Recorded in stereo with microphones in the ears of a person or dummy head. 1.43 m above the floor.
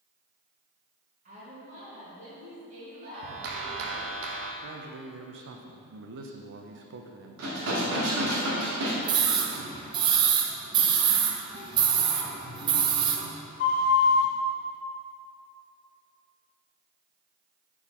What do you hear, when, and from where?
1.2 s a woman speaking: 35° right (ahead or behind), 2.5 m
3.1 s a clap: 65° right (ahead or behind), 0.9 m
4.6 s a man speaking: 60° right (ahead or behind), 0.7 m
7.4 s dishes clattering: 70° right (ahead or behind), 1.9 m
9.0 s a scream: 25° right (ahead or behind), 1.5 m
13.6 s a flute: 55° left (ahead or behind), 0.6 m